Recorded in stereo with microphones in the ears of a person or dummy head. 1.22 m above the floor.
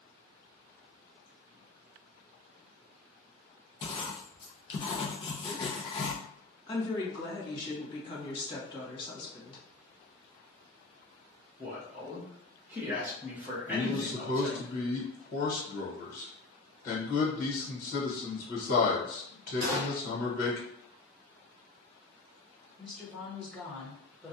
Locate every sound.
3.8 s writing: 35° left (ahead or behind), 0.5 m
6.7 s a woman speaking: 30° left (ahead or behind), 1.2 m
11.6 s a man speaking: 10° right (ahead or behind), 0.8 m
13.7 s a man speaking: 60° left (ahead or behind), 1.3 m
19.6 s a gunshot: 20° right (ahead or behind), 1.0 m
22.8 s a woman speaking: 5° left (ahead or behind), 1.3 m